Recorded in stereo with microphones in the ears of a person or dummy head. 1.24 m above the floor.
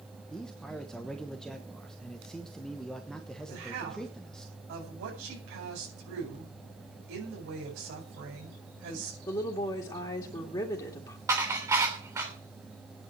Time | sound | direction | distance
0.3 | a man speaking | 5° left (ahead or behind) | 1.1 m
3.5 | a woman speaking | 65° right (ahead or behind) | 5.5 m
9.3 | a woman speaking | 25° left (ahead or behind) | 2 m
11.3 | dishes clattering | 15° right (ahead or behind) | 3 m